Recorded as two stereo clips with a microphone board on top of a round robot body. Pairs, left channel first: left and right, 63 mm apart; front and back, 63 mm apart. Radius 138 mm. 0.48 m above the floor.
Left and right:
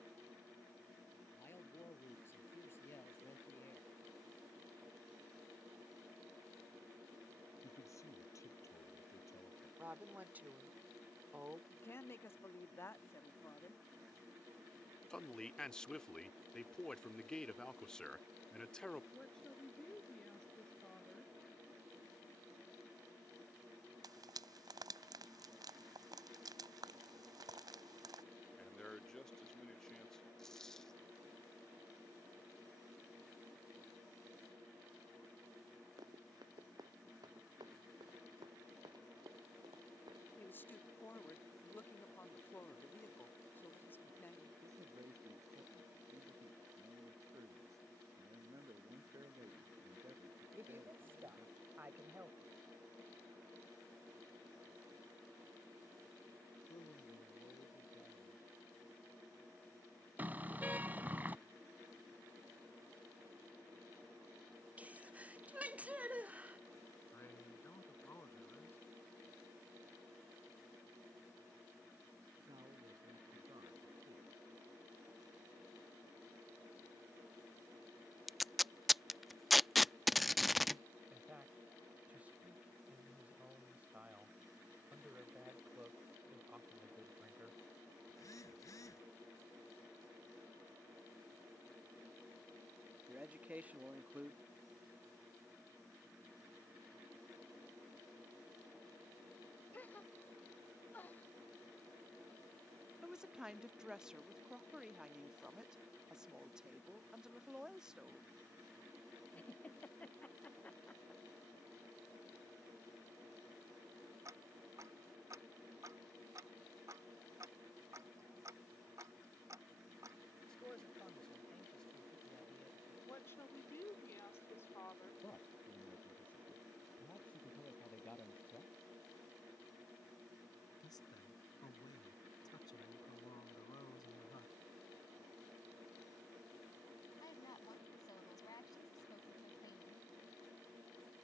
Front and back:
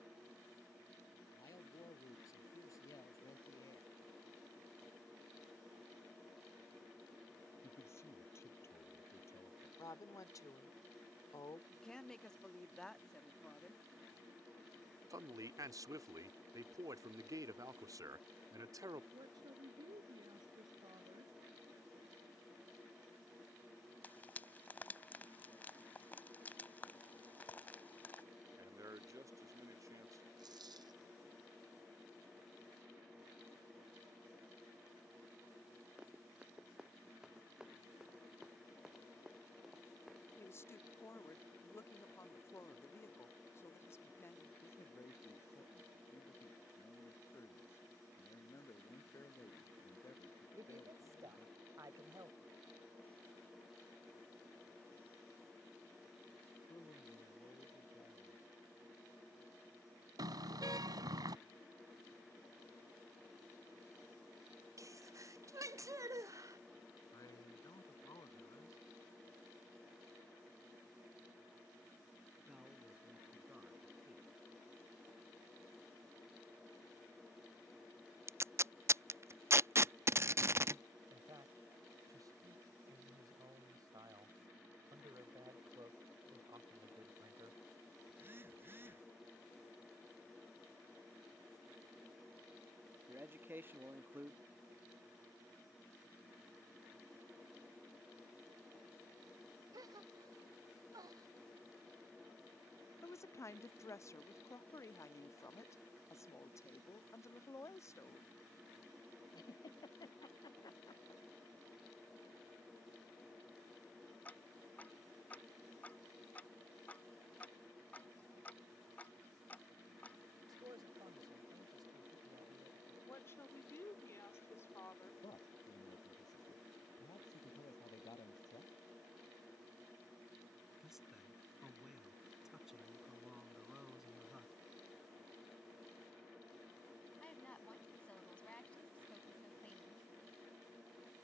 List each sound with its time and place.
1.3 s a man speaking: 35° left
7.6 s a man speaking: 50° left
9.8 s a woman speaking: 30° right
11.7 s a woman speaking: 75° left
15.1 s a man speaking: 165° left
19.1 s a woman speaking: 170° left
24.0 s frying: 65° right
28.6 s a man speaking: 170° left
30.4 s a dropped coin: 175° left
36.0 s running footsteps: 105° right; by 40.3 s 90° right
40.4 s a woman speaking: 40° left
44.6 s a man speaking: 50° right
50.6 s a woman speaking: 145° right
56.7 s a man speaking: 55° left
60.2 s a car horn: 155° right
64.8 s a sneeze: 155° right
67.1 s a man speaking: 35° left
72.5 s a man speaking: 105° right
78.3 s tape being pulled: straight behind
81.1 s a man speaking: 160° right
88.1 s a phone buzzing: 125° left
93.1 s a man speaking: 145° right
99.7 s a gasp: 155° left
103.0 s a woman speaking: 15° right
109.3 s a giggle: 20° left
114.2 s ticking: 65° right
120.5 s a man speaking: 170° left
123.0 s a woman speaking: 45° left
125.2 s a man speaking: 20° left
130.8 s a man speaking: 95° left
137.2 s a woman speaking: 70° left